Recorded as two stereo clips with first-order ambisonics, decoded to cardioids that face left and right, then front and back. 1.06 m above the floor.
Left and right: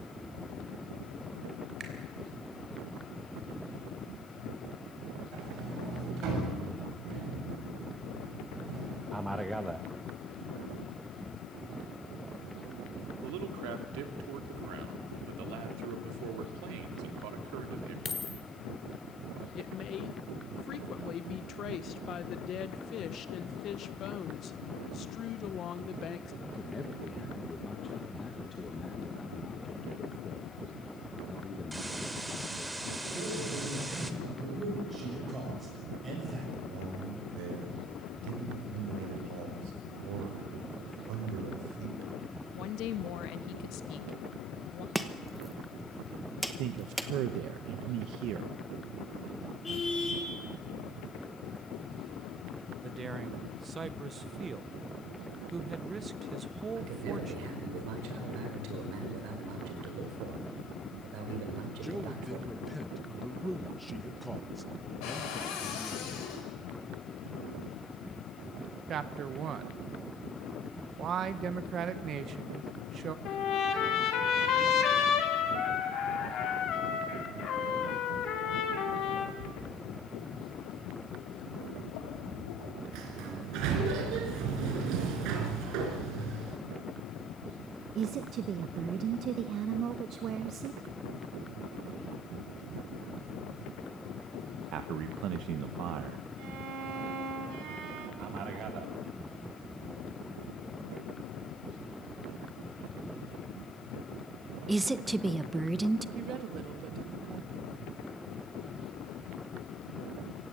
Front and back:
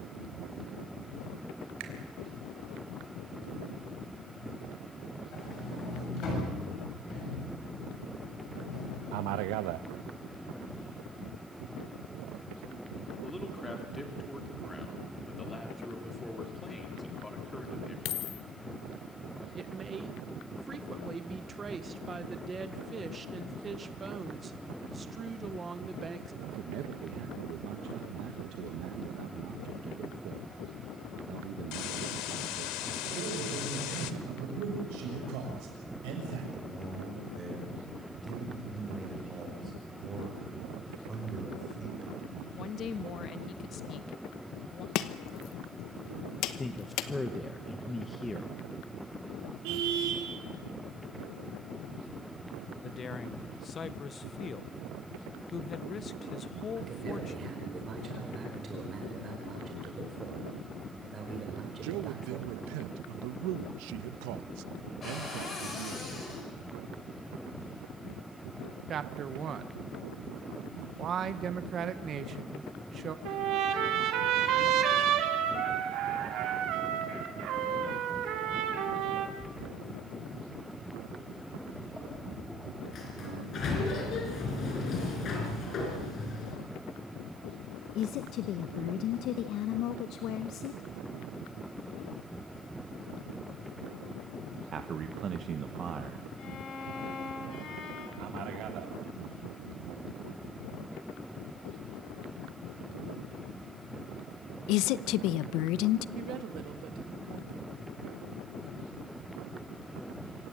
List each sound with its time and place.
1.8 s a finger snap: 155° right, 3 m
5.3 s a sliding door: 45° right, 7.5 m
9.1 s a man speaking: 175° right, 0.6 m
13.2 s a man speaking: 80° right, 2.5 m
18.1 s a dropped coin: 20° left, 1.3 m
19.6 s a woman speaking: 120° left, 0.8 m
26.4 s a man speaking: 160° left, 1.3 m
31.7 s a hiss: 10° right, 1.3 m
33.1 s a man speaking: 160° right, 6 m
36.5 s a man speaking: 105° right, 6 m
42.5 s a woman speaking: 55° left, 1.3 m
45.0 s chopping: 5° right, 1.1 m
46.6 s a man speaking: 75° right, 1.0 m
49.6 s a car horn: 170° left, 6.5 m
52.8 s a man speaking: 40° right, 0.7 m
56.8 s a man speaking: 115° right, 5 m
61.8 s a man speaking: straight behind, 0.7 m
65.0 s a cupboard door: 65° left, 5.5 m
68.9 s a man speaking: 130° right, 0.9 m
73.2 s a trumpet: 140° left, 2.5 m
79.4 s a splash: 85° left, 2.5 m
82.9 s a sliding door: 60° right, 4 m
88.0 s a woman speaking: 40° right, 0.7 m
94.7 s a man speaking: 125° right, 0.8 m
96.4 s a violin: 55° right, 2.5 m
98.2 s a man speaking: 135° right, 3 m
104.7 s a woman speaking: 10° right, 0.6 m
106.2 s a woman speaking: 140° right, 2 m